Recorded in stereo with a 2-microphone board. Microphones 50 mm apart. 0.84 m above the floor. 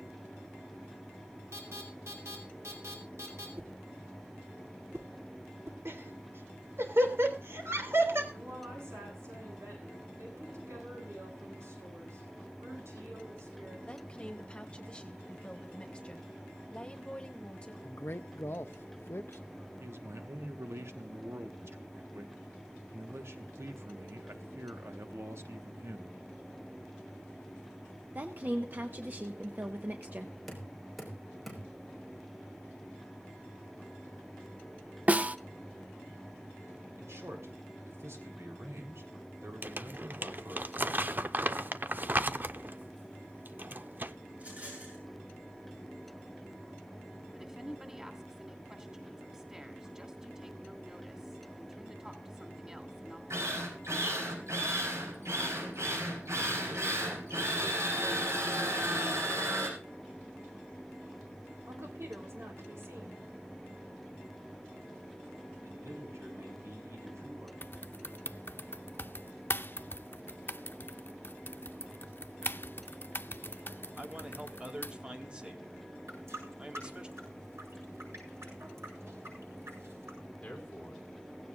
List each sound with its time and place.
1.5 s an alarm: 75° right (ahead or behind), 3 m
3.6 s a whoosh: 60° right (ahead or behind), 1.3 m
5.8 s laughter: 65° right (ahead or behind), 3 m
8.3 s a woman speaking: 80° right, 9.5 m
13.9 s a woman speaking: 25° left (ahead or behind), 1.2 m
17.8 s a man speaking: 60° left (ahead or behind), 0.5 m
19.8 s a man speaking: 65° right (ahead or behind), 1.3 m
28.1 s a woman speaking: 40° right (ahead or behind), 1.0 m
30.5 s knocking: centre (ahead or behind), 4.5 m
35.1 s a snare drum: 30° right (ahead or behind), 0.6 m
37.0 s a man speaking: 75° right (ahead or behind), 3.5 m
39.6 s crumpling: 45° right (ahead or behind), 0.6 m
44.3 s a rattle: 35° right (ahead or behind), 7 m
47.3 s a woman speaking: 10° right (ahead or behind), 2.5 m
53.3 s a drill: 85° right, 7.5 m
61.7 s a woman speaking: 70° right (ahead or behind), 3.5 m
65.7 s a man speaking: 80° right, 7.5 m
67.6 s typing on a keyboard: 50° left (ahead or behind), 0.5 m
74.0 s a man speaking: 25° right (ahead or behind), 1.8 m
76.1 s a running tap: 65° right (ahead or behind), 7.5 m
80.4 s a man speaking: 25° left (ahead or behind), 5.5 m